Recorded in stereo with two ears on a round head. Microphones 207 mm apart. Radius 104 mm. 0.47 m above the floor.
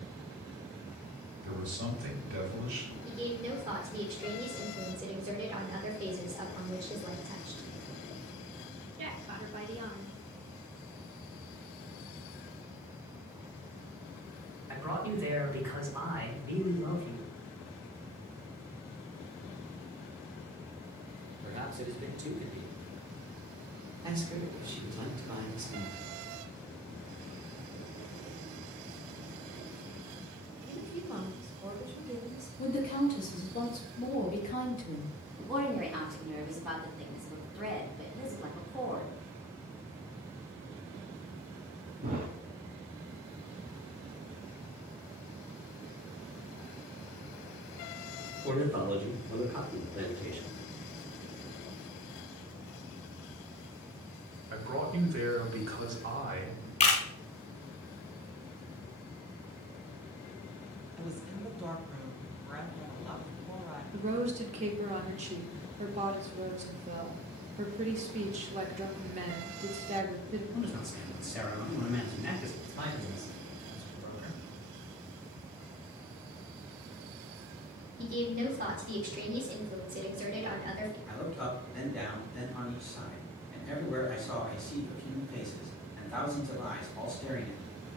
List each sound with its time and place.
1.4 s a man speaking: 65° right (ahead or behind), 2.5 m
3.0 s a woman speaking: 20° right (ahead or behind), 1.4 m
9.0 s a woman speaking: 30° right (ahead or behind), 0.7 m
14.7 s a man speaking: 15° right (ahead or behind), 2 m
21.4 s a man speaking: 35° right (ahead or behind), 1.1 m
24.0 s a man speaking: 20° right (ahead or behind), 1.5 m
30.7 s a woman speaking: 15° right (ahead or behind), 1.5 m
32.6 s a woman speaking: 35° left (ahead or behind), 1.4 m
35.4 s a woman speaking: centre (ahead or behind), 1.2 m
42.0 s a thud: 40° right (ahead or behind), 0.8 m
48.4 s a man speaking: 10° right (ahead or behind), 1.6 m
54.5 s a man speaking: 55° right (ahead or behind), 1.5 m
56.8 s a camera shutter: 30° left (ahead or behind), 0.7 m
61.0 s a woman speaking: 5° right (ahead or behind), 1.2 m
63.9 s a woman speaking: 30° right (ahead or behind), 0.9 m
70.5 s a man speaking: centre (ahead or behind), 2.5 m
72.6 s a man speaking: 60° right (ahead or behind), 2 m
78.0 s a woman speaking: 40° right (ahead or behind), 1.5 m
81.1 s a man speaking: 5° left (ahead or behind), 3 m